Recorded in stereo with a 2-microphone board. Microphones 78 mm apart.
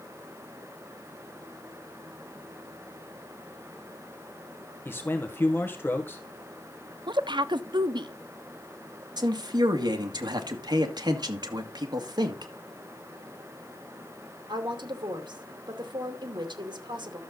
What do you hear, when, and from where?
4.8 s a man speaking: 25° left (ahead or behind), 1.4 m
7.1 s a woman speaking: 75° right (ahead or behind), 0.7 m
9.2 s a man speaking: 65° right (ahead or behind), 2 m
14.5 s a woman speaking: 75° right (ahead or behind), 2.5 m